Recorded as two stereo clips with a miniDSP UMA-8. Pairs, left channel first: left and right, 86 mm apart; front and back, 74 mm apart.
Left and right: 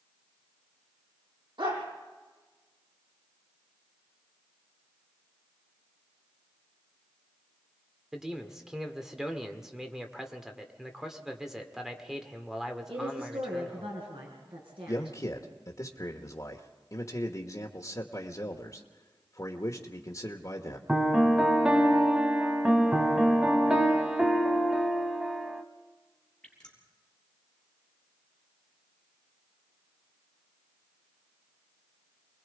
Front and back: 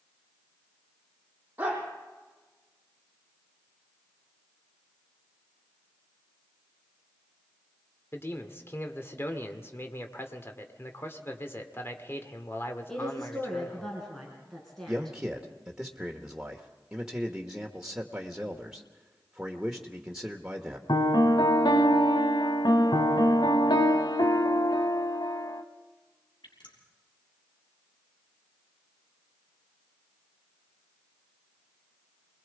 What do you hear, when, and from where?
1.6 s a dog barking: 110° right, 5.5 m
8.1 s a man speaking: 10° right, 1.6 m
12.9 s a woman speaking: 85° right, 4.5 m
14.9 s a man speaking: 105° left, 1.3 m
20.9 s a piano: 10° right, 1.3 m
26.4 s dripping: 10° left, 5.5 m